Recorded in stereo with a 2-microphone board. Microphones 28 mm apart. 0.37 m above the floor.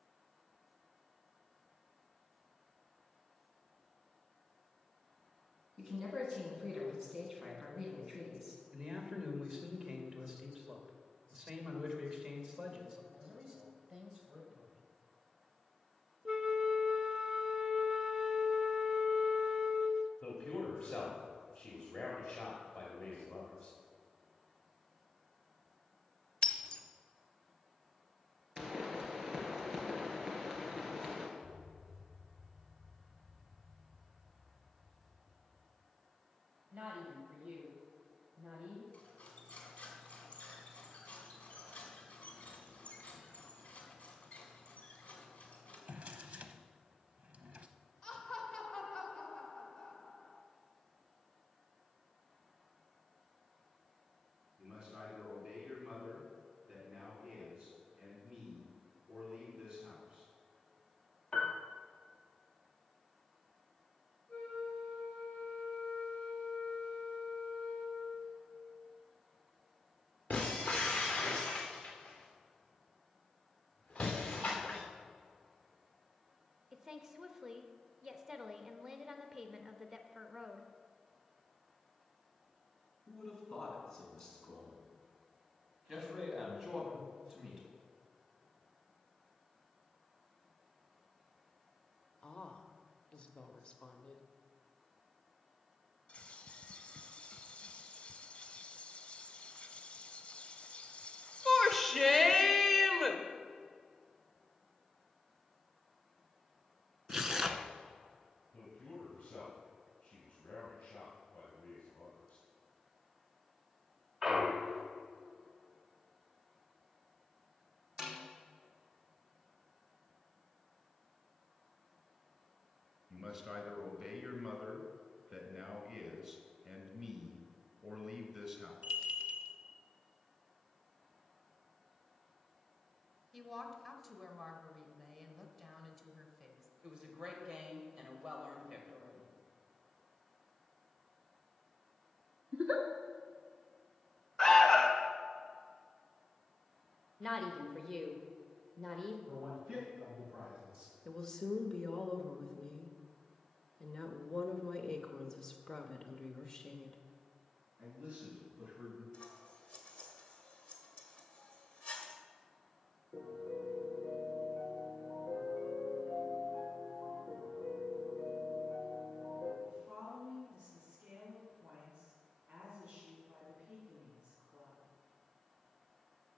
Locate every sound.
5.8 s a man speaking: 25° right (ahead or behind), 3 m
8.7 s a man speaking: 30° right (ahead or behind), 1.7 m
13.1 s a man speaking: 30° right (ahead or behind), 1.7 m
16.2 s a flute: 20° right (ahead or behind), 0.6 m
20.2 s a man speaking: 35° left (ahead or behind), 1.6 m
26.4 s breaking glass: 35° left (ahead or behind), 0.8 m
28.6 s a pop: 20° right (ahead or behind), 2.5 m
31.4 s an explosion: 65° right (ahead or behind), 2.5 m
36.7 s a woman speaking: 60° right (ahead or behind), 1.5 m
38.9 s cutlery clinking: 55° left (ahead or behind), 2.0 m
45.9 s a drawer: 65° right (ahead or behind), 0.7 m
48.0 s laughter: 25° left (ahead or behind), 1.7 m
54.6 s a man speaking: 35° right (ahead or behind), 3.5 m
61.3 s a piano: 35° left (ahead or behind), 2 m
64.3 s a flute: 55° left (ahead or behind), 3 m
70.3 s breaking glass: 40° left (ahead or behind), 3 m
76.7 s a woman speaking: 20° right (ahead or behind), 0.9 m
83.1 s a man speaking: 15° left (ahead or behind), 3.5 m
85.9 s a man speaking: 20° right (ahead or behind), 3.5 m
92.2 s a woman speaking: 40° left (ahead or behind), 0.9 m
96.1 s a bird: 50° left (ahead or behind), 0.8 m
101.5 s a shout: 5° left (ahead or behind), 1.2 m
107.1 s tearing paper: 25° right (ahead or behind), 0.8 m
108.5 s a man speaking: 50° left (ahead or behind), 2.5 m
114.2 s a clunk: 20° right (ahead or behind), 1.7 m
118.0 s a snare drum: 25° right (ahead or behind), 3 m
123.1 s a man speaking: 15° right (ahead or behind), 2.0 m
128.8 s a bell: 55° right (ahead or behind), 0.7 m
133.3 s a woman speaking: centre (ahead or behind), 1.3 m
136.8 s a woman speaking: 35° right (ahead or behind), 2.0 m
142.5 s a giggle: 50° right (ahead or behind), 1.3 m
144.4 s an alarm: 20° left (ahead or behind), 0.9 m
147.2 s a woman speaking: 10° left (ahead or behind), 1.0 m
149.3 s a man speaking: 35° right (ahead or behind), 3 m
151.1 s a woman speaking: 20° left (ahead or behind), 0.8 m
157.8 s a man speaking: 75° right (ahead or behind), 4.5 m
159.1 s scissors: 45° left (ahead or behind), 1.3 m
163.1 s a piano: 20° right (ahead or behind), 2.5 m
169.6 s a woman speaking: 55° right (ahead or behind), 3 m